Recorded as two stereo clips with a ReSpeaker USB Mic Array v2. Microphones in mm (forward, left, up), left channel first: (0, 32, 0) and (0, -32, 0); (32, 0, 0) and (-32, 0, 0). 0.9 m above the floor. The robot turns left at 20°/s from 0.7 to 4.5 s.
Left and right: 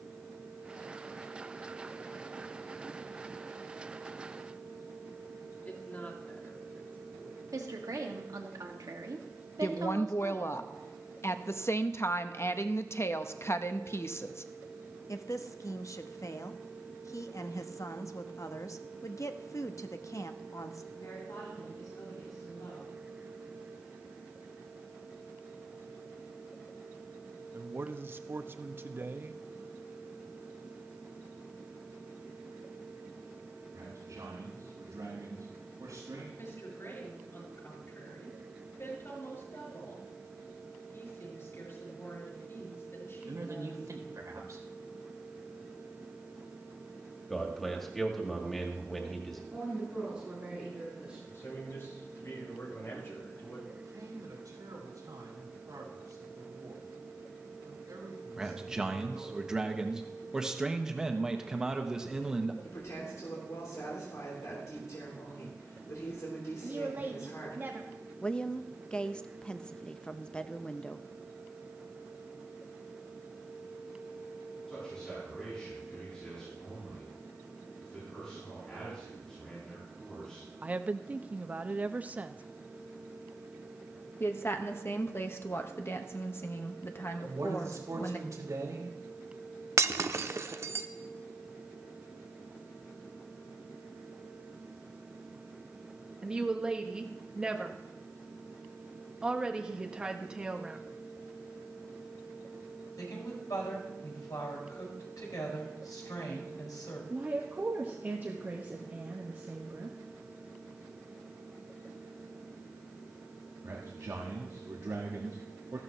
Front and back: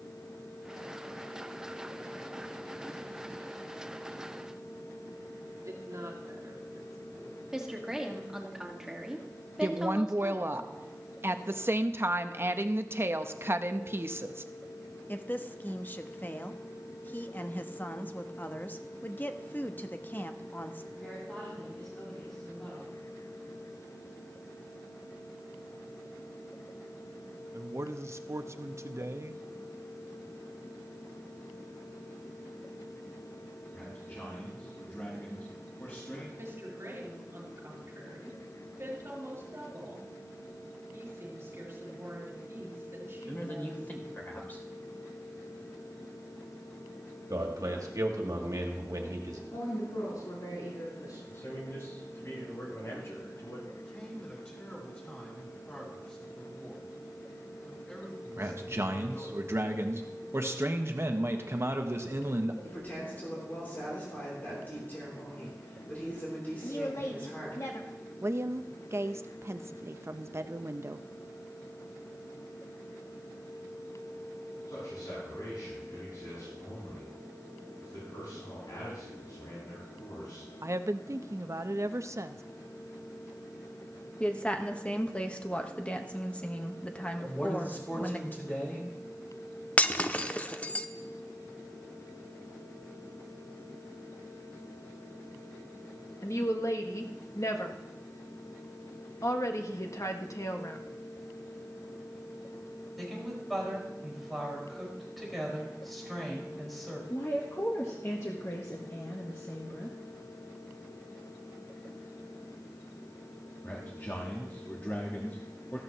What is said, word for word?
Mister Graham, on the contrary, get one boil up. At the same time, adding the tails cut in pieces. If this scheme should fail, he and his sons, with others, would get food to the camp on And what is a sportsman today? Perhaps giants, dragons, or strength. Mister Graham, on the contrary, bent almost double. He seemed scarcely more at ease than she. Sooner than you think, perhaps. God plants guilt among men when he does. Only the girls were very eager for this. Assuming this to be the work of an amateur, to what came at a terrible time in the progress of the war. Perhaps giants or dragons or strange men might come out of this inland. He pretends to look well satisfied at that deep ceremony, but he's a Medicean in his heart. Never. William gazed pensively from his bedroom window. Such a separation could exist only if the personal attitudes ran their course. I have been thinking about it ever since. We had sat in the same place to watch the dancing and singing the time before. What is the sportsman the... today? And you a lady? Never. Already he had tied the tail round. Thickened with butter and flour cooked together, strained and served. Why, of course, answered Grace and Anne in the same breath. Perhaps giants or dragons or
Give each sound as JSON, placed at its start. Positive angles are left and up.
{"t": 5.6, "sound": "a woman speaking", "azimuth_deg": 150, "distance_m": 2.0}
{"t": 7.5, "sound": "a woman speaking", "azimuth_deg": -100, "distance_m": 1.7}
{"t": 9.6, "sound": "a woman speaking", "azimuth_deg": 135, "distance_m": 0.7}
{"t": 15.1, "sound": "a woman speaking", "azimuth_deg": 60, "distance_m": 0.8}
{"t": 20.9, "sound": "a woman speaking", "azimuth_deg": 70, "distance_m": 6.5}
{"t": 27.5, "sound": "a man speaking", "azimuth_deg": -140, "distance_m": 0.7}
{"t": 33.7, "sound": "a man speaking", "azimuth_deg": -55, "distance_m": 5.0}
{"t": 36.4, "sound": "a woman speaking", "azimuth_deg": 135, "distance_m": 5.5}
{"t": 43.3, "sound": "a man speaking", "azimuth_deg": -60, "distance_m": 3.0}
{"t": 47.3, "sound": "a man speaking", "azimuth_deg": 175, "distance_m": 1.9}
{"t": 49.5, "sound": "a woman speaking", "azimuth_deg": -15, "distance_m": 7.5}
{"t": 51.3, "sound": "a man speaking", "azimuth_deg": 45, "distance_m": 5.0}
{"t": 53.7, "sound": "a man speaking", "azimuth_deg": -70, "distance_m": 5.0}
{"t": 58.4, "sound": "a man speaking", "azimuth_deg": -165, "distance_m": 1.2}
{"t": 62.6, "sound": "a woman speaking", "azimuth_deg": 60, "distance_m": 3.0}
{"t": 66.6, "sound": "a woman speaking", "azimuth_deg": -35, "distance_m": 1.2}
{"t": 68.2, "sound": "a woman speaking", "azimuth_deg": 160, "distance_m": 0.6}
{"t": 74.7, "sound": "a man speaking", "azimuth_deg": 15, "distance_m": 5.5}
{"t": 80.6, "sound": "a woman speaking", "azimuth_deg": -150, "distance_m": 0.6}
{"t": 84.2, "sound": "a woman speaking", "azimuth_deg": 65, "distance_m": 1.1}
{"t": 87.2, "sound": "a man speaking", "azimuth_deg": -60, "distance_m": 3.5}
{"t": 89.8, "sound": "breaking glass", "azimuth_deg": -60, "distance_m": 0.6}
{"t": 96.2, "sound": "a woman speaking", "azimuth_deg": -15, "distance_m": 1.2}
{"t": 103.0, "sound": "a woman speaking", "azimuth_deg": 90, "distance_m": 5.0}
{"t": 107.1, "sound": "a woman speaking", "azimuth_deg": -35, "distance_m": 1.2}
{"t": 113.6, "sound": "a man speaking", "azimuth_deg": -60, "distance_m": 1.3}